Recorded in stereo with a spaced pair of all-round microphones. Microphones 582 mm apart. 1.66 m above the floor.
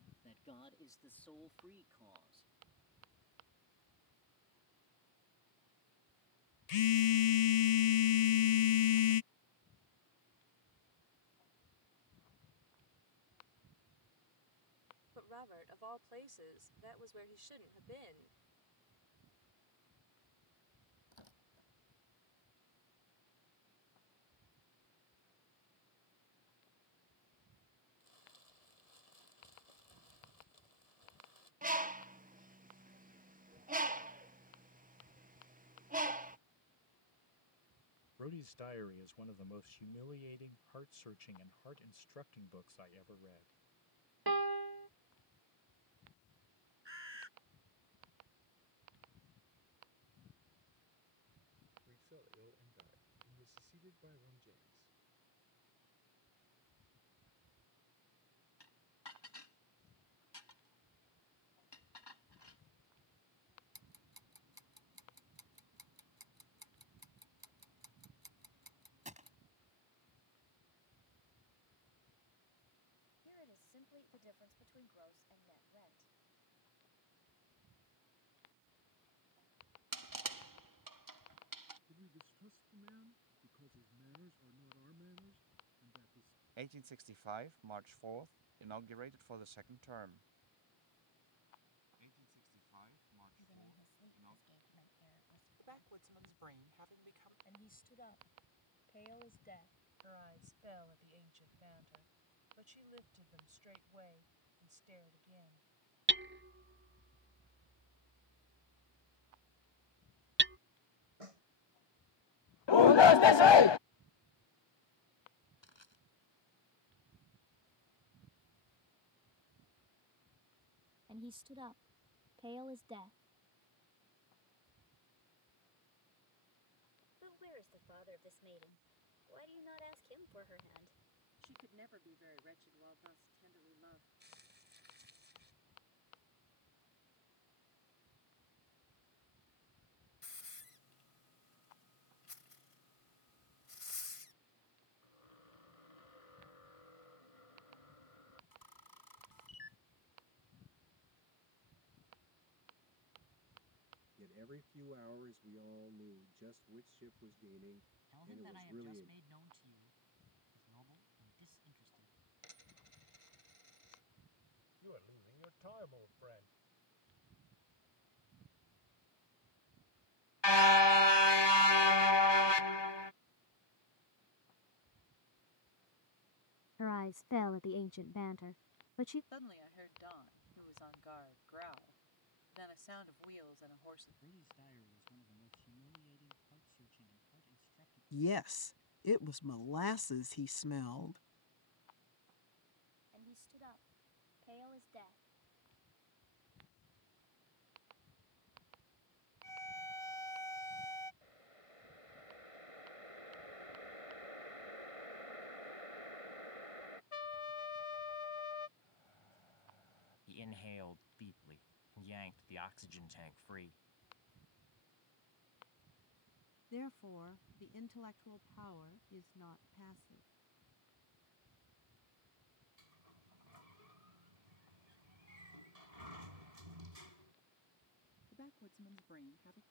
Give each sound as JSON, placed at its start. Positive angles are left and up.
{"t": 0.2, "sound": "a man speaking", "side_deg": 15}
{"t": 6.7, "sound": "a phone buzzing", "side_deg": 85}
{"t": 15.2, "sound": "a woman speaking", "side_deg": -80}
{"t": 21.1, "sound": "tearing paper", "side_deg": 50}
{"t": 28.0, "sound": "crumpling", "side_deg": 80}
{"t": 31.6, "sound": "a bird", "side_deg": -15}
{"t": 38.2, "sound": "a man speaking", "side_deg": 75}
{"t": 44.3, "sound": "a piano", "side_deg": -35}
{"t": 46.9, "sound": "a bird", "side_deg": -45}
{"t": 51.9, "sound": "a man speaking", "side_deg": -20}
{"t": 58.6, "sound": "dishes clattering", "side_deg": 40}
{"t": 63.8, "sound": "ticking", "side_deg": -35}
{"t": 69.0, "sound": "a gunshot", "side_deg": -10}
{"t": 73.2, "sound": "a woman speaking", "side_deg": 55}
{"t": 79.9, "sound": "crushing", "side_deg": -35}
{"t": 81.9, "sound": "a man speaking", "side_deg": -20}
{"t": 86.6, "sound": "a man speaking", "side_deg": -50}
{"t": 92.0, "sound": "a man speaking", "side_deg": -45}
{"t": 93.4, "sound": "a woman speaking", "side_deg": 65}
{"t": 95.6, "sound": "a woman speaking", "side_deg": -60}
{"t": 97.5, "sound": "a woman speaking", "side_deg": 15}
{"t": 100.0, "sound": "a woman speaking", "side_deg": -90}
{"t": 106.1, "sound": "hammering", "side_deg": -20}
{"t": 111.2, "sound": "a snare drum", "side_deg": -65}
{"t": 112.7, "sound": "a shout", "side_deg": 50}
{"t": 115.6, "sound": "crushing", "side_deg": 45}
{"t": 121.1, "sound": "a woman speaking", "side_deg": -10}
{"t": 127.2, "sound": "a woman speaking", "side_deg": 90}
{"t": 131.4, "sound": "a woman speaking", "side_deg": -20}
{"t": 134.2, "sound": "crumpling", "side_deg": -15}
{"t": 140.2, "sound": "a hiss", "side_deg": 60}
{"t": 145.0, "sound": "a squeak", "side_deg": 65}
{"t": 148.5, "sound": "a camera shutter", "side_deg": 35}
{"t": 154.2, "sound": "a man speaking", "side_deg": -20}
{"t": 158.1, "sound": "a man speaking", "side_deg": -40}
{"t": 162.4, "sound": "a dropped coin", "side_deg": -55}
{"t": 164.8, "sound": "a man speaking", "side_deg": 60}
{"t": 170.4, "sound": "a car horn", "side_deg": 45}
{"t": 176.8, "sound": "a woman speaking", "side_deg": 35}
{"t": 179.3, "sound": "a woman speaking", "side_deg": 60}
{"t": 184.2, "sound": "a man speaking", "side_deg": 15}
{"t": 188.1, "sound": "a woman speaking", "side_deg": 40}
{"t": 193.1, "sound": "a woman speaking", "side_deg": -65}
{"t": 199.4, "sound": "a violin", "side_deg": 5}
{"t": 201.2, "sound": "a whoosh", "side_deg": -60}
{"t": 207.1, "sound": "a trumpet", "side_deg": 60}
{"t": 208.8, "sound": "a sliding door", "side_deg": 55}
{"t": 210.3, "sound": "a man speaking", "side_deg": 45}
{"t": 216.7, "sound": "a woman speaking", "side_deg": 30}
{"t": 222.8, "sound": "a sliding door", "side_deg": -80}
{"t": 228.3, "sound": "a woman speaking", "side_deg": 20}